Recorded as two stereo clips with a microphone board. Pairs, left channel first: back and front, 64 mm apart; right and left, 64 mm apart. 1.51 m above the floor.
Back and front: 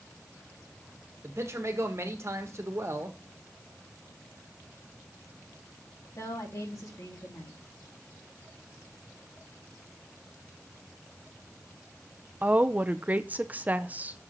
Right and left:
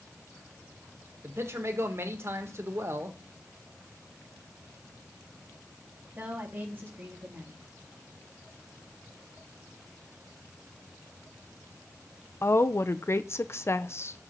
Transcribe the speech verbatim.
The pitcher may go many times to the well. So I bade Missus Green a good night. Oh, what a great success.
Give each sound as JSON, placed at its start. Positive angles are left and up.
{"t": 1.2, "sound": "a man speaking", "azimuth_deg": 45, "distance_m": 1.8}
{"t": 6.2, "sound": "a woman speaking", "azimuth_deg": 150, "distance_m": 3.0}
{"t": 12.4, "sound": "a woman speaking", "azimuth_deg": -60, "distance_m": 0.5}